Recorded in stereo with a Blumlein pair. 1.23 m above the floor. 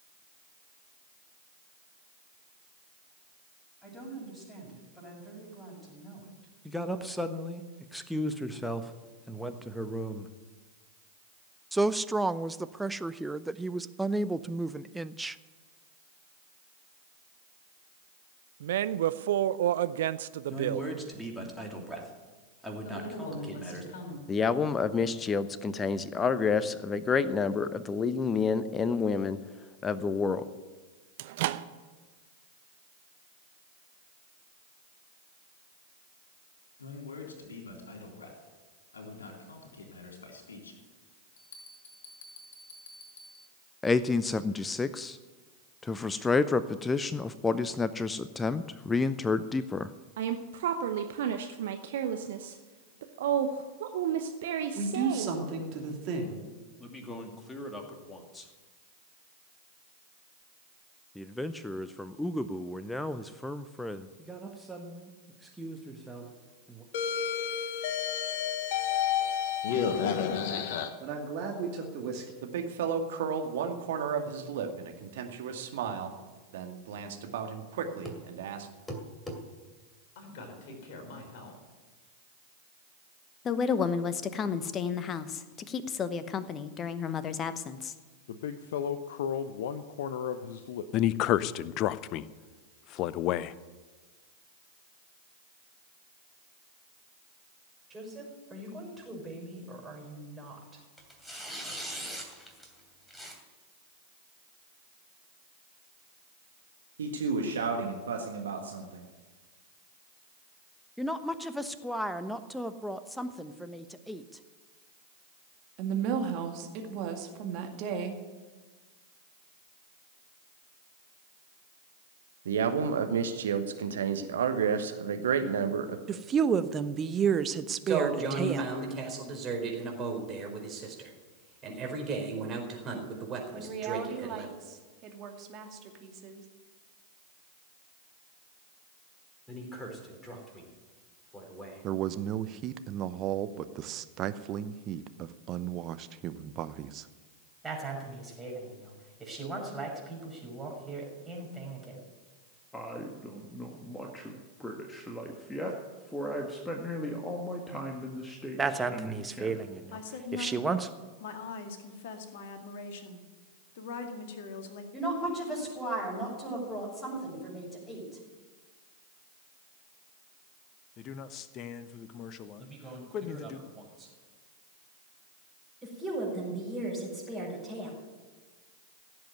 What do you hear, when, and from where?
3.8 s a woman speaking: straight ahead, 6 m
6.7 s a man speaking: 5° left, 1.2 m
11.7 s a woman speaking: 5° right, 0.6 m
18.6 s a man speaking: 60° right, 0.6 m
20.5 s a man speaking: straight ahead, 3 m
22.8 s a woman speaking: 55° left, 5.5 m
24.3 s a man speaking: 20° left, 0.8 m
31.2 s a microwave: 50° right, 0.6 m
36.8 s a man speaking: 70° left, 4 m
41.4 s a bell: 55° left, 5 m
43.8 s a man speaking: 15° left, 0.5 m
50.2 s a woman speaking: 60° right, 0.9 m
54.8 s a man speaking: 40° right, 3 m
56.8 s a man speaking: 15° left, 2.5 m
61.1 s a man speaking: 5° left, 0.6 m
64.2 s a man speaking: 5° right, 1.7 m
66.9 s a doorbell: 50° left, 1.2 m
71.0 s a man speaking: 40° right, 2 m
72.4 s a man speaking: 55° right, 2.0 m
78.0 s a thud: 10° left, 2.5 m
80.2 s a man speaking: 50° left, 4.5 m
83.5 s a woman speaking: 25° left, 1.1 m
88.3 s a man speaking: 60° left, 0.7 m
90.9 s a man speaking: 40° left, 0.6 m
97.9 s a woman speaking: 15° right, 6.5 m
101.0 s tearing paper: 5° left, 2.5 m
107.0 s a man speaking: 70° right, 1.4 m
111.0 s a woman speaking: straight ahead, 1.0 m
115.8 s a woman speaking: 40° right, 2 m
122.5 s a man speaking: 65° right, 1.2 m
126.1 s a woman speaking: 25° right, 0.9 m
127.9 s a man speaking: 25° right, 4.5 m
133.5 s a woman speaking: 35° right, 2.5 m
139.5 s a man speaking: 5° left, 4.5 m
141.8 s a man speaking: 35° right, 0.9 m
147.6 s a man speaking: 10° right, 5.5 m
152.7 s a man speaking: 10° left, 1.7 m
158.6 s a man speaking: 10° right, 1.2 m
159.9 s a woman speaking: 55° left, 2 m
164.9 s a woman speaking: 10° left, 6 m
171.0 s a man speaking: 35° left, 1.1 m
172.6 s a man speaking: 15° right, 6.5 m
175.8 s a woman speaking: 5° right, 6 m